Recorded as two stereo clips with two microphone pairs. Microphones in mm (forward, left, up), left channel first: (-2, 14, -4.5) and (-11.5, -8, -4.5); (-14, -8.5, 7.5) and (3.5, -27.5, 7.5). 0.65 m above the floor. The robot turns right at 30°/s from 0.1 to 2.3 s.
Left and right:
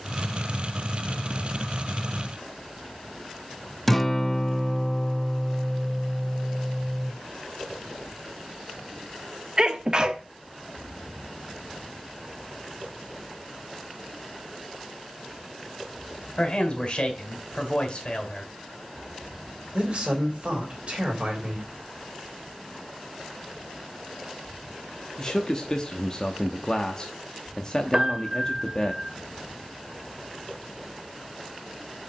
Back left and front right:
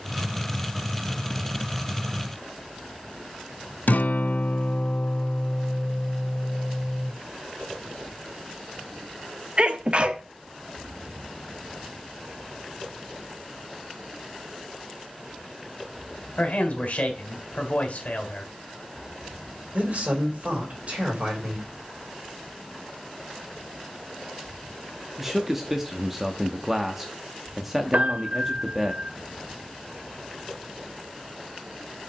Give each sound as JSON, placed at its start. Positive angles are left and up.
{"t": 3.9, "sound": "a guitar", "azimuth_deg": 145, "distance_m": 0.6}
{"t": 9.6, "sound": "a sneeze", "azimuth_deg": -70, "distance_m": 0.9}
{"t": 16.4, "sound": "a man speaking", "azimuth_deg": 110, "distance_m": 2.0}
{"t": 19.7, "sound": "a man speaking", "azimuth_deg": -75, "distance_m": 3.0}
{"t": 25.2, "sound": "a man speaking", "azimuth_deg": 30, "distance_m": 0.8}
{"t": 27.9, "sound": "a piano", "azimuth_deg": -55, "distance_m": 0.6}